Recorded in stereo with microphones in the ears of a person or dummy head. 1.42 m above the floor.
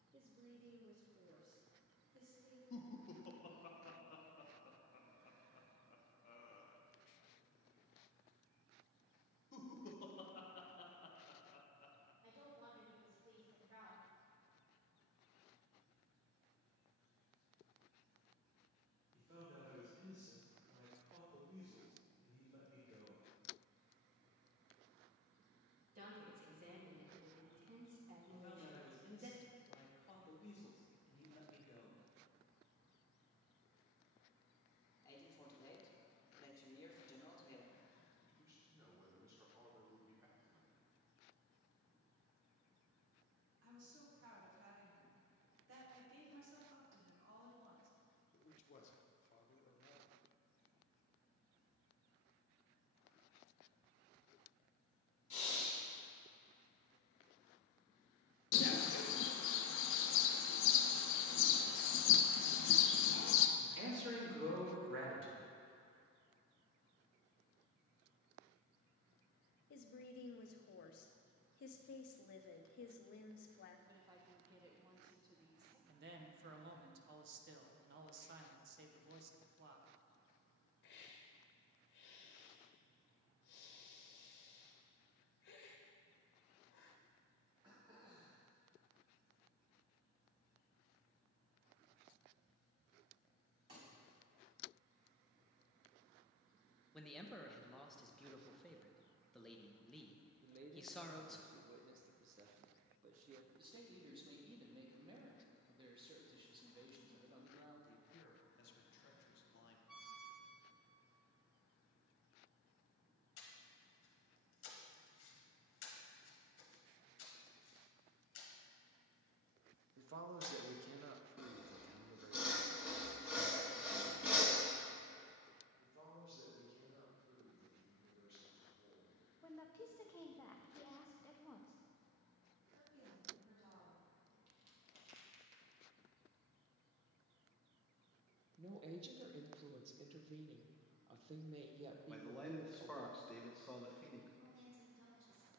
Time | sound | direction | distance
0.1 | a woman speaking | 30° right (ahead or behind) | 0.5 m
2.7 | laughter | 50° left (ahead or behind) | 0.5 m
9.5 | laughter | 50° left (ahead or behind) | 0.9 m
12.2 | a woman speaking | 50° right (ahead or behind) | 1.5 m
19.1 | a man speaking | 30° right (ahead or behind) | 1.6 m
25.9 | a woman speaking | 45° right (ahead or behind) | 1.3 m
28.3 | a man speaking | 40° left (ahead or behind) | 1.0 m
35.0 | a man speaking | 20° left (ahead or behind) | 1.2 m
38.3 | a man speaking | 15° right (ahead or behind) | 1.4 m
43.6 | a woman speaking | 75° right (ahead or behind) | 1.4 m
48.3 | a man speaking | 40° left (ahead or behind) | 0.9 m
55.3 | breathing | 45° left (ahead or behind) | 1.4 m
58.5 | a bird | 65° left (ahead or behind) | 0.5 m
63.6 | a man speaking | 80° right | 2 m
69.7 | a woman speaking | 65° left (ahead or behind) | 0.5 m
73.9 | a woman speaking | 20° right (ahead or behind) | 0.7 m
75.9 | a man speaking | 70° right (ahead or behind) | 0.8 m
80.8 | a hiss | 70° left (ahead or behind) | 0.8 m
87.6 | throat clearing | 20° right (ahead or behind) | 1.1 m
93.7 | a thud | 35° right (ahead or behind) | 1.8 m
96.9 | a man speaking | centre (ahead or behind) | 0.6 m
100.4 | a man speaking | 50° right (ahead or behind) | 0.5 m
103.6 | a man speaking | 30° right (ahead or behind) | 1.0 m
107.8 | a man speaking | 70° left (ahead or behind) | 1.0 m
109.9 | a squeak | 5° right (ahead or behind) | 0.6 m
113.4 | breathing | 70° left (ahead or behind) | 1.0 m
120.0 | a man speaking | 75° right (ahead or behind) | 0.5 m
121.4 | sawing | 10° right (ahead or behind) | 1.1 m
125.8 | a man speaking | 55° right (ahead or behind) | 2 m
129.4 | a woman speaking | 20° left (ahead or behind) | 0.6 m
132.7 | a woman speaking | 45° right (ahead or behind) | 2.5 m
134.5 | a crack | 40° right (ahead or behind) | 1.1 m
138.6 | a woman speaking | 30° right (ahead or behind) | 0.6 m
142.1 | a man speaking | 5° left (ahead or behind) | 0.8 m
144.4 | a woman speaking | 80° right | 2.5 m